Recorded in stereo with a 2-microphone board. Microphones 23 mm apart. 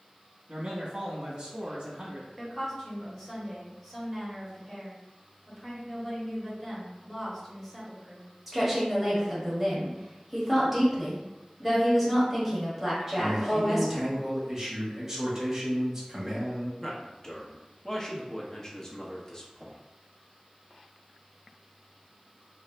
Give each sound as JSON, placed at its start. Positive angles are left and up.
{"t": 0.5, "sound": "a man speaking", "side_deg": -35, "distance_m": 1.0}
{"t": 2.4, "sound": "a woman speaking", "side_deg": 5, "distance_m": 1.6}
{"t": 8.5, "sound": "a woman speaking", "side_deg": -10, "distance_m": 1.3}
{"t": 13.2, "sound": "a man speaking", "side_deg": -15, "distance_m": 1.2}
{"t": 16.8, "sound": "a man speaking", "side_deg": 25, "distance_m": 0.7}